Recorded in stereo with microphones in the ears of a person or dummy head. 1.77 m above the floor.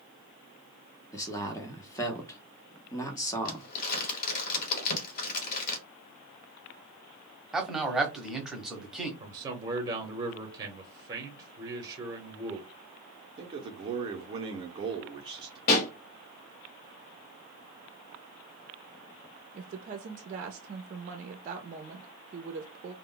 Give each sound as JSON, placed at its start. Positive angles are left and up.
{"t": 1.1, "sound": "a man speaking", "side_deg": 20, "distance_m": 0.8}
{"t": 3.5, "sound": "crumpling", "side_deg": 50, "distance_m": 1.3}
{"t": 7.5, "sound": "a man speaking", "side_deg": -5, "distance_m": 0.7}
{"t": 9.2, "sound": "a man speaking", "side_deg": -20, "distance_m": 0.9}
{"t": 13.4, "sound": "a man speaking", "side_deg": -25, "distance_m": 0.5}
{"t": 15.7, "sound": "a pop", "side_deg": 50, "distance_m": 0.7}
{"t": 19.6, "sound": "a woman speaking", "side_deg": -40, "distance_m": 0.5}